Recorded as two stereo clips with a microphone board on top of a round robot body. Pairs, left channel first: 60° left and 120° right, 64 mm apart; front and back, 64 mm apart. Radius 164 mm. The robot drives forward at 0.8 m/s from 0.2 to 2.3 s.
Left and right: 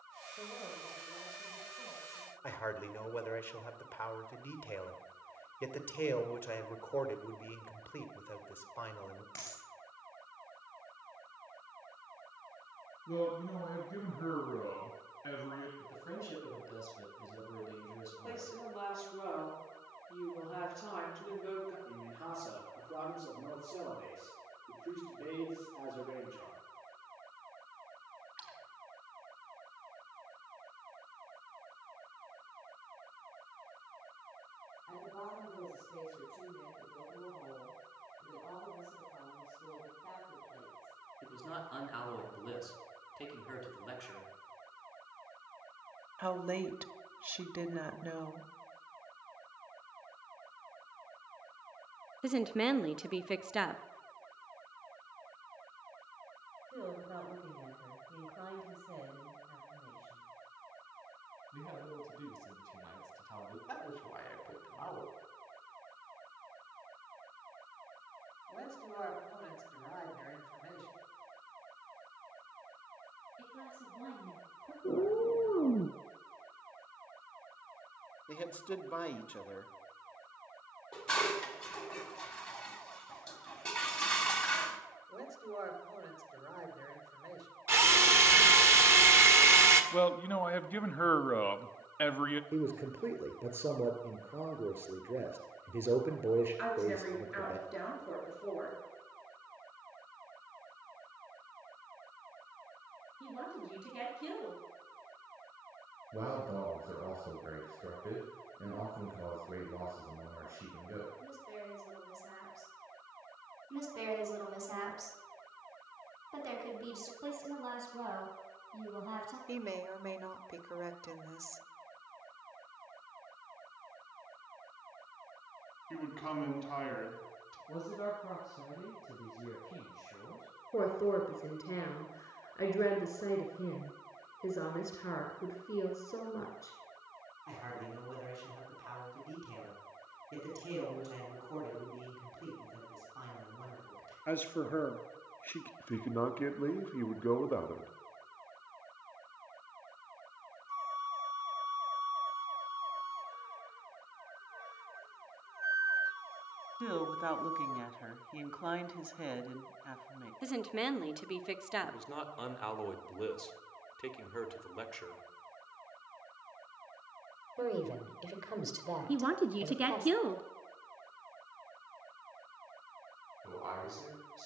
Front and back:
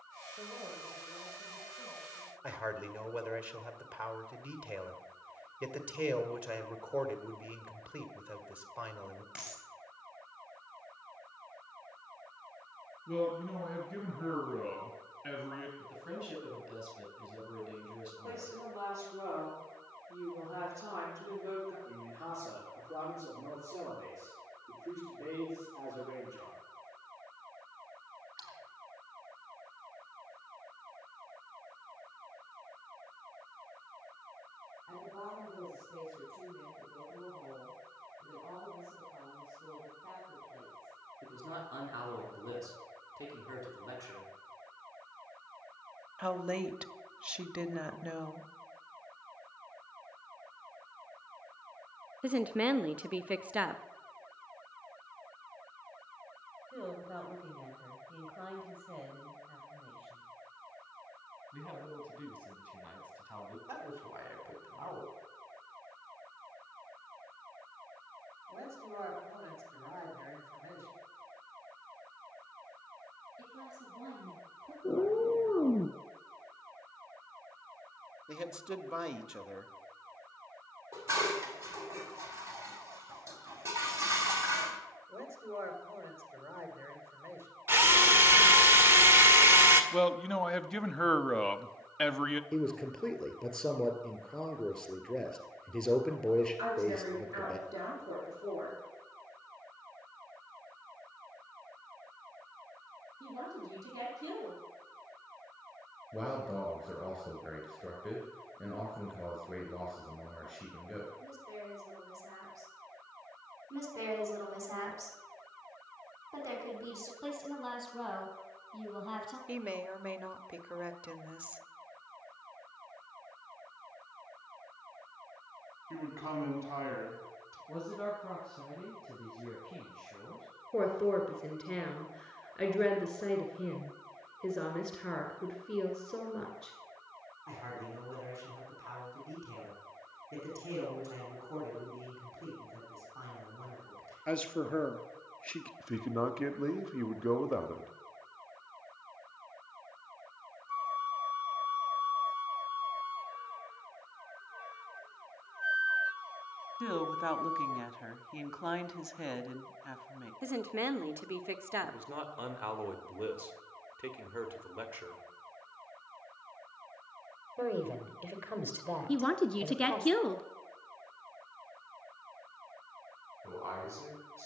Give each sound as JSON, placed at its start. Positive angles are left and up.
{"t": 0.4, "sound": "a woman speaking", "azimuth_deg": 150, "distance_m": 3.0}
{"t": 2.4, "sound": "a man speaking", "azimuth_deg": 115, "distance_m": 1.8}
{"t": 9.3, "sound": "a dropped coin", "azimuth_deg": 105, "distance_m": 5.0}
{"t": 13.1, "sound": "a man speaking", "azimuth_deg": 90, "distance_m": 5.0}
{"t": 15.8, "sound": "a man speaking", "azimuth_deg": 105, "distance_m": 6.5}
{"t": 18.2, "sound": "a woman speaking", "azimuth_deg": 140, "distance_m": 10.0}
{"t": 21.9, "sound": "a man speaking", "azimuth_deg": -155, "distance_m": 9.5}
{"t": 28.4, "sound": "a splash", "azimuth_deg": 170, "distance_m": 3.0}
{"t": 34.9, "sound": "a woman speaking", "azimuth_deg": 125, "distance_m": 4.5}
{"t": 41.2, "sound": "a man speaking", "azimuth_deg": 150, "distance_m": 5.0}
{"t": 46.2, "sound": "a woman speaking", "azimuth_deg": -120, "distance_m": 1.2}
{"t": 52.2, "sound": "a woman speaking", "azimuth_deg": 180, "distance_m": 0.8}
{"t": 56.7, "sound": "a woman speaking", "azimuth_deg": -115, "distance_m": 2.5}
{"t": 61.5, "sound": "a man speaking", "azimuth_deg": -110, "distance_m": 4.5}
{"t": 63.7, "sound": "a man speaking", "azimuth_deg": 130, "distance_m": 3.5}
{"t": 68.5, "sound": "a man speaking", "azimuth_deg": 140, "distance_m": 4.5}
{"t": 73.4, "sound": "a woman speaking", "azimuth_deg": 180, "distance_m": 7.5}
{"t": 74.8, "sound": "a cat meowing", "azimuth_deg": 75, "distance_m": 1.5}
{"t": 78.3, "sound": "a man speaking", "azimuth_deg": 115, "distance_m": 1.3}
{"t": 80.9, "sound": "dishes clattering", "azimuth_deg": 135, "distance_m": 2.0}
{"t": 85.1, "sound": "a man speaking", "azimuth_deg": -135, "distance_m": 3.0}
{"t": 87.7, "sound": "a drill", "azimuth_deg": -145, "distance_m": 1.7}
{"t": 89.9, "sound": "a man speaking", "azimuth_deg": 75, "distance_m": 0.9}
{"t": 92.5, "sound": "a man speaking", "azimuth_deg": -90, "distance_m": 2.5}
{"t": 96.6, "sound": "a woman speaking", "azimuth_deg": 160, "distance_m": 7.5}
{"t": 103.2, "sound": "a woman speaking", "azimuth_deg": 165, "distance_m": 7.0}
{"t": 106.1, "sound": "a man speaking", "azimuth_deg": -95, "distance_m": 3.5}
{"t": 111.2, "sound": "a woman speaking", "azimuth_deg": -155, "distance_m": 6.5}
{"t": 113.7, "sound": "a woman speaking", "azimuth_deg": -145, "distance_m": 5.0}
{"t": 117.2, "sound": "a woman speaking", "azimuth_deg": -95, "distance_m": 5.0}
{"t": 119.5, "sound": "a woman speaking", "azimuth_deg": -115, "distance_m": 1.2}
{"t": 125.9, "sound": "a man speaking", "azimuth_deg": 140, "distance_m": 4.0}
{"t": 127.7, "sound": "a man speaking", "azimuth_deg": 80, "distance_m": 5.0}
{"t": 130.7, "sound": "a woman speaking", "azimuth_deg": 80, "distance_m": 2.0}
{"t": 137.5, "sound": "a man speaking", "azimuth_deg": -145, "distance_m": 4.5}
{"t": 144.3, "sound": "a man speaking", "azimuth_deg": 65, "distance_m": 1.6}
{"t": 145.8, "sound": "a man speaking", "azimuth_deg": 105, "distance_m": 1.1}
{"t": 150.7, "sound": "a flute", "azimuth_deg": -115, "distance_m": 1.0}
{"t": 156.8, "sound": "a woman speaking", "azimuth_deg": -100, "distance_m": 1.3}
{"t": 160.4, "sound": "a woman speaking", "azimuth_deg": 165, "distance_m": 1.2}
{"t": 161.8, "sound": "a man speaking", "azimuth_deg": 140, "distance_m": 1.8}
{"t": 167.6, "sound": "a woman speaking", "azimuth_deg": -125, "distance_m": 2.0}
{"t": 169.1, "sound": "a woman speaking", "azimuth_deg": -70, "distance_m": 1.1}
{"t": 173.4, "sound": "a man speaking", "azimuth_deg": -135, "distance_m": 6.0}